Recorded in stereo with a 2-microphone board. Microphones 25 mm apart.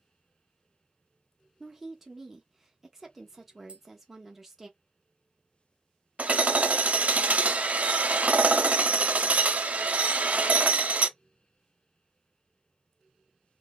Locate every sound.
1.6 s a woman speaking: 10° right (ahead or behind), 0.8 m
3.7 s tapping: 45° right (ahead or behind), 1.0 m
6.2 s hammering: 75° right (ahead or behind), 0.6 m